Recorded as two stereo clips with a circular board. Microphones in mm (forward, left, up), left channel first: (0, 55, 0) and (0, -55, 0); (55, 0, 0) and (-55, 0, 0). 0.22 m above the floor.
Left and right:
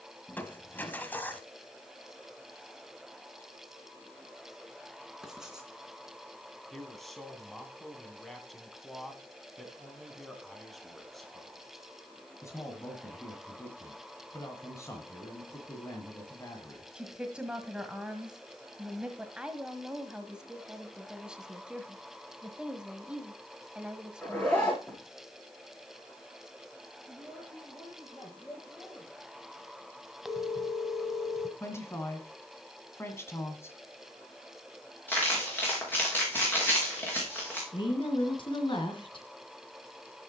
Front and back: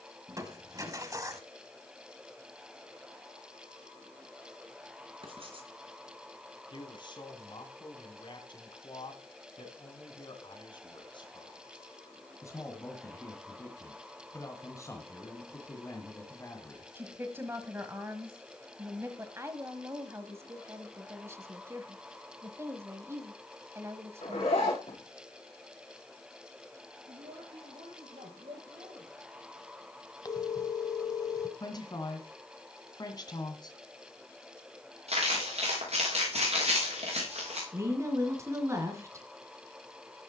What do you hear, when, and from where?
0.3 s crushing: 150° left, 1.0 m
5.2 s writing: 175° right, 3 m
6.7 s a man speaking: straight ahead, 2.5 m
12.4 s a man speaking: 45° left, 1.9 m
16.9 s a woman speaking: 155° right, 1.6 m
19.2 s a woman speaking: 160° right, 1.1 m
24.2 s a zipper: 10° left, 6 m
27.1 s a man speaking: 160° left, 5.5 m
30.2 s a phone ringing: straight ahead, 1.0 m
31.6 s a woman speaking: 30° left, 2 m
35.1 s crumpling: 165° left, 6 m
37.7 s a woman speaking: 120° left, 2.5 m